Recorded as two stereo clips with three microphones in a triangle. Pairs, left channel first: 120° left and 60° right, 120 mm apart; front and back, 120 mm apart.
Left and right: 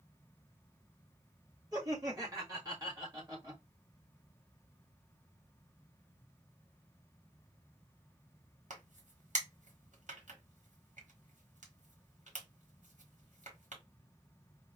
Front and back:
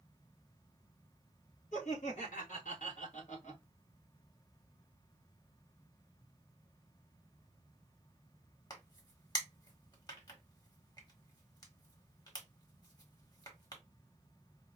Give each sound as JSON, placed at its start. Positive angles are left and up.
{"t": 1.7, "sound": "laughter", "azimuth_deg": 0, "distance_m": 1.8}
{"t": 8.7, "sound": "a crack", "azimuth_deg": -55, "distance_m": 1.2}